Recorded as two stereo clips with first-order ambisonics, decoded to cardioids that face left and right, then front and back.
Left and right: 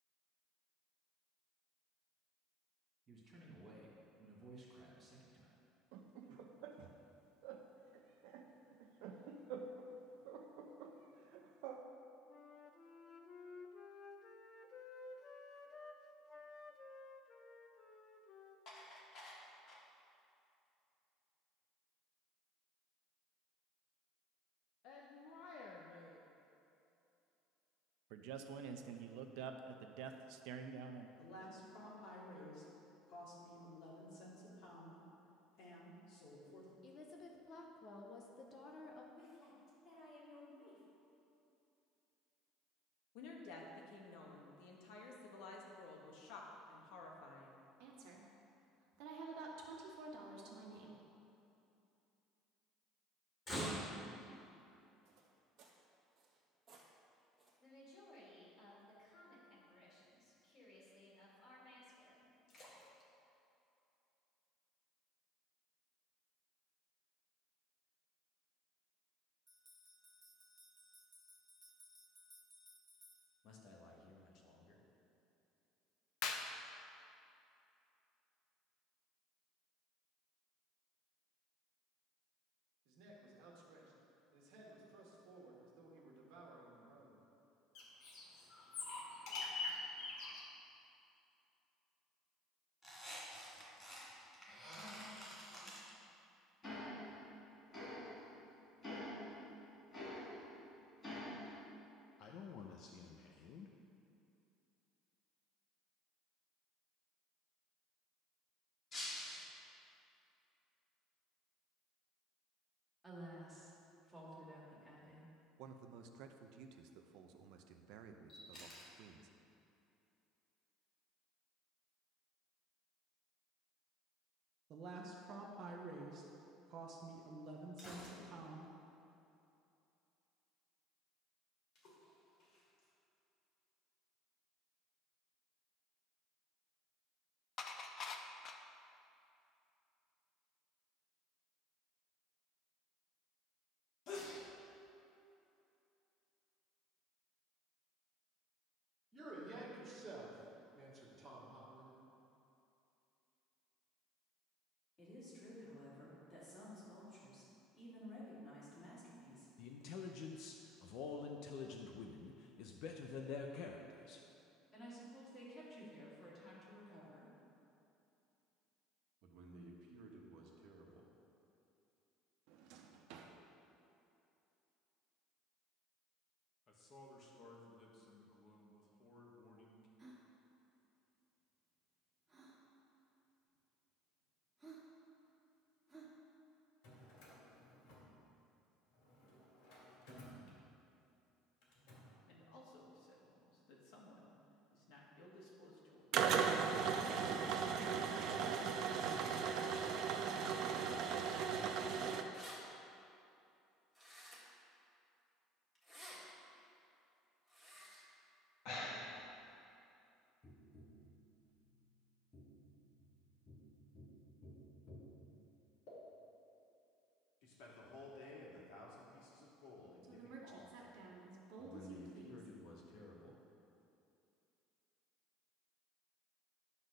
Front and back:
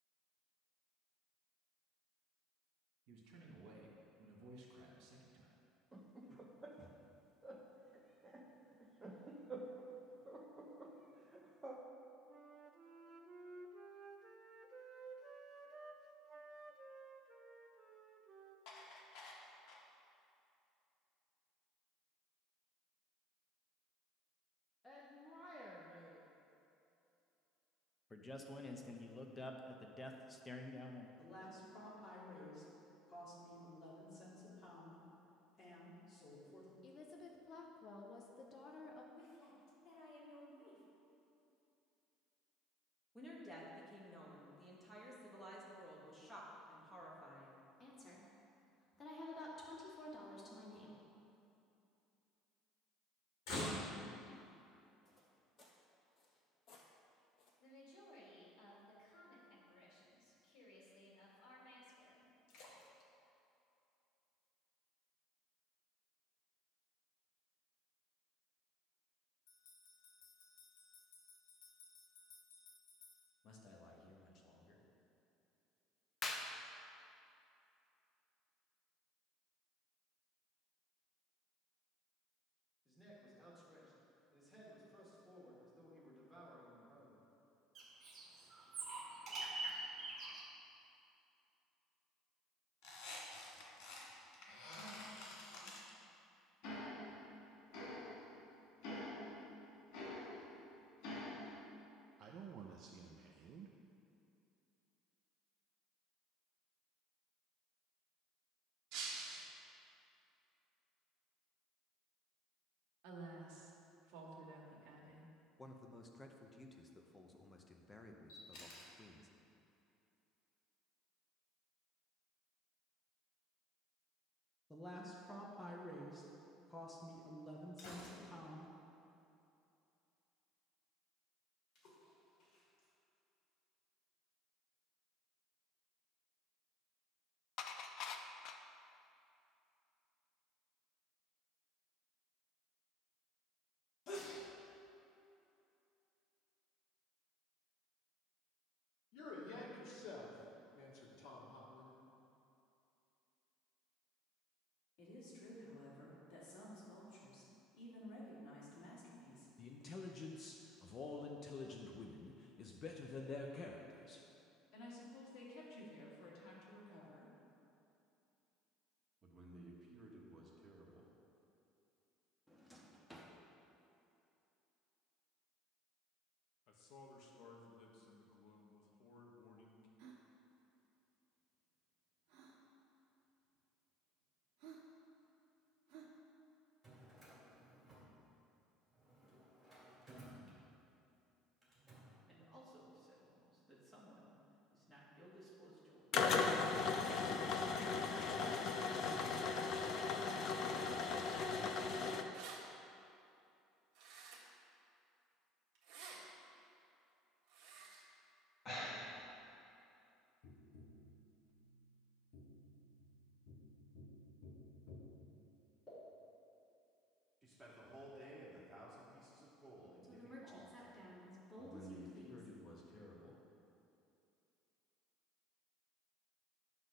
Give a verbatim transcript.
He was turning away when a voice cracked a second time. For just one instant, he looked up at the death staring down at him. The last crop I raised cost me eleven cents a pound and sold for... Elizabeth Blackwell was the daughter of... Reflect that I am your wife. When her death became known, the entire civilized world was shocked and horrified. Answer. That I have about twenty-four dollars to my name. The majority of the comic apparitions, curiously enough, are masculine. Must I lie here much longer? His neck was outstretched, and his head was thrust forward as though he were devouring the road. I don't want to see him hanged. Alas, faltered out the abbé. One of the most dreadful duties that falls almost invariably to the lost queens. The last crop I raised cost me eleven cents a pound. You're a Yank yourself, answered Tom Hopper. It is true, however, that some sculptures even recognize the masterpiece. The intelligence of all intelligent women is better than their characters. And I suppose they kept you here for a time to recover. But when they appeared, it was terrible. I saw their scarred lips in the gloom with horrid warning. And also said Holmes that someone is not ill-disposed to She spent the whole day with a thousand pieces of gold. So the merchant sat down as bold as he pleased. It was terrible.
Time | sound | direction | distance
3.1 | a man speaking | 155° right | 1.8 m
5.9 | laughter | 100° right | 0.6 m
12.3 | a flute | 130° left | 0.5 m
18.7 | dishes clattering | 35° left | 1.2 m
24.8 | a woman speaking | 80° left | 0.7 m
28.1 | a man speaking | 80° right | 0.6 m
31.2 | a woman speaking | 65° left | 2.5 m
36.8 | a woman speaking | 45° left | 0.7 m
39.1 | a woman speaking | 35° left | 3.5 m
43.1 | a woman speaking | 85° left | 1.4 m
47.8 | a woman speaking | 70° right | 1.6 m
53.5 | a door slam | 25° left | 3 m
55.0 | footsteps | 75° right | 1.9 m
57.6 | a woman speaking | 35° left | 3 m
62.5 | a splash | 30° left | 1.5 m
69.5 | a bell | 15° right | 1.4 m
73.4 | a man speaking | 50° left | 1.4 m
76.2 | a clap | 65° left | 0.7 m
82.8 | a man speaking | 85° right | 1.8 m
87.8 | a bird | 120° left | 1.5 m
92.8 | a squeak | 10° left | 2 m
96.6 | ticking | 20° left | 2.5 m
102.2 | a man speaking | 130° left | 0.5 m
108.9 | breaking glass | 155° left | 1.5 m
113.0 | a woman speaking | 175° right | 1.8 m
115.6 | a man speaking | 75° right | 0.6 m
118.3 | a camera shutter | 25° left | 2.5 m
124.7 | a woman speaking | 80° right | 0.8 m
127.8 | a gunshot | 25° left | 2.5 m
131.8 | a splash | 45° left | 2.5 m
137.6 | dishes clattering | 35° left | 0.5 m
144.1 | a sneeze | 50° left | 1.2 m
149.1 | a man speaking | 10° right | 1.7 m
155.0 | a woman speaking | 20° left | 2.5 m
159.6 | a man speaking | 60° left | 0.5 m
164.7 | a woman speaking | 20° left | 2 m
169.2 | a man speaking | 115° right | 1.3 m
172.5 | a drawer | 90° right | 0.8 m
176.7 | a man speaking | 30° left | 1.3 m
180.0 | a gasp | 170° right | 1.4 m
186.8 | a drawer | 95° left | 2.5 m
192.3 | a man speaking | 90° left | 2.0 m
196.1 | a drill | 50° right | 0.6 m
202.3 | keys jangling | 170° left | 1.6 m
208.7 | breathing | 65° left | 2 m
210.4 | tapping | 20° left | 1.1 m
215.9 | a pop | 70° left | 3.5 m
217.4 | a man speaking | 100° left | 2 m
220.0 | a woman speaking | 90° right | 2.0 m
221.6 | a man speaking | 60° left | 1.5 m